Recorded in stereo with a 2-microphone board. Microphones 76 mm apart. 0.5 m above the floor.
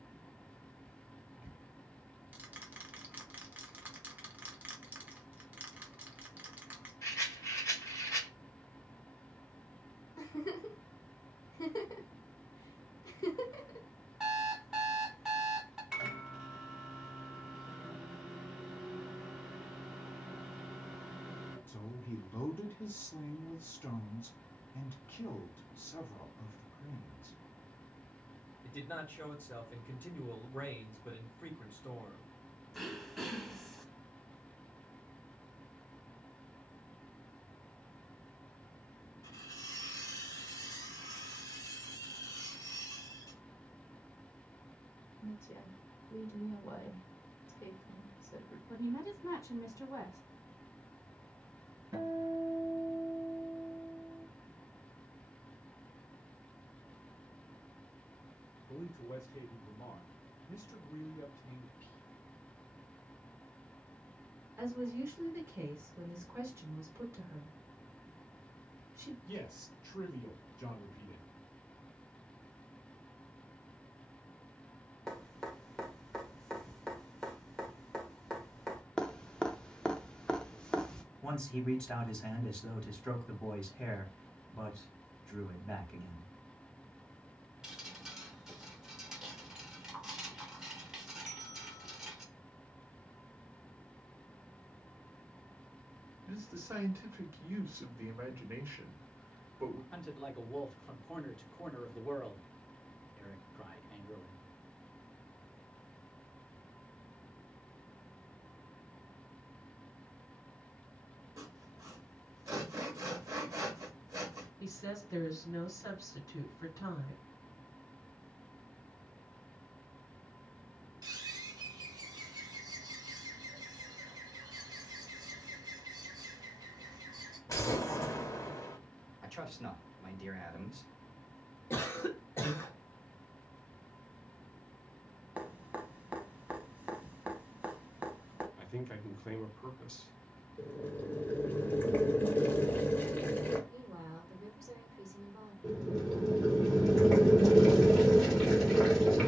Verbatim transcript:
So he loaded his sling with stones and killed several of the cranes. It did not show itself in continual rains, but in frequent storms. Yeah, leading away, taken, said when he met his match in Mister West. Going to West Haven, Vermont, Mister Greeley obtained peace. As was usually the case when this question was put to her. She... Yes, trivial, John repeated. Once he reached out his hand as though to stroke the boy's hair, but drew it back again. It is the scientific use of the imagination, but we hunted like a wolf from corner to corner of the world, Eric cried angrily. He says there is no substitute for time. I trust not, my dear Adams. I think I can claim a purpose. Meanwhile, the rivers are increasing in volume.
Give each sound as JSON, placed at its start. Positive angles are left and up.
{"t": 1.4, "sound": "ticking", "side_deg": -25, "distance_m": 0.7}
{"t": 7.0, "sound": "a rattle", "side_deg": 45, "distance_m": 1.8}
{"t": 10.2, "sound": "a giggle", "side_deg": 60, "distance_m": 0.8}
{"t": 14.2, "sound": "an alarm clock", "side_deg": -5, "distance_m": 1.5}
{"t": 15.9, "sound": "a microwave", "side_deg": -10, "distance_m": 0.9}
{"t": 21.7, "sound": "a woman speaking", "side_deg": 30, "distance_m": 0.7}
{"t": 28.6, "sound": "a man speaking", "side_deg": 25, "distance_m": 1.1}
{"t": 32.7, "sound": "throat clearing", "side_deg": 0, "distance_m": 0.7}
{"t": 39.2, "sound": "cutlery clinking", "side_deg": 55, "distance_m": 0.8}
{"t": 45.2, "sound": "a woman speaking", "side_deg": 40, "distance_m": 1.2}
{"t": 48.7, "sound": "a woman speaking", "side_deg": 55, "distance_m": 2.0}
{"t": 51.9, "sound": "a guitar", "side_deg": -50, "distance_m": 1.7}
{"t": 58.7, "sound": "a man speaking", "side_deg": 50, "distance_m": 1.1}
{"t": 61.8, "sound": "whispering", "side_deg": 20, "distance_m": 0.8}
{"t": 64.6, "sound": "a woman speaking", "side_deg": -40, "distance_m": 1.4}
{"t": 69.3, "sound": "a man speaking", "side_deg": 20, "distance_m": 1.5}
{"t": 75.1, "sound": "dripping", "side_deg": 10, "distance_m": 1.2}
{"t": 79.0, "sound": "dripping", "side_deg": 10, "distance_m": 0.5}
{"t": 81.2, "sound": "a man speaking", "side_deg": 10, "distance_m": 1.1}
{"t": 87.6, "sound": "dripping", "side_deg": -10, "distance_m": 1.0}
{"t": 91.2, "sound": "a bell", "side_deg": 40, "distance_m": 0.9}
{"t": 96.3, "sound": "a man speaking", "side_deg": -35, "distance_m": 1.3}
{"t": 99.9, "sound": "a man speaking", "side_deg": 10, "distance_m": 0.8}
{"t": 111.4, "sound": "sawing", "side_deg": -50, "distance_m": 1.4}
{"t": 114.6, "sound": "a woman speaking", "side_deg": 55, "distance_m": 2.0}
{"t": 121.0, "sound": "a bird", "side_deg": -65, "distance_m": 0.6}
{"t": 127.5, "sound": "an explosion", "side_deg": 50, "distance_m": 0.6}
{"t": 129.2, "sound": "a man speaking", "side_deg": 5, "distance_m": 1.1}
{"t": 131.7, "sound": "a cough", "side_deg": 35, "distance_m": 0.8}
{"t": 135.4, "sound": "dripping", "side_deg": -25, "distance_m": 0.6}
{"t": 138.6, "sound": "a man speaking", "side_deg": 15, "distance_m": 0.7}
{"t": 140.6, "sound": "boiling", "side_deg": 30, "distance_m": 0.6}
{"t": 143.7, "sound": "a woman speaking", "side_deg": -50, "distance_m": 1.1}
{"t": 145.6, "sound": "boiling", "side_deg": 10, "distance_m": 1.7}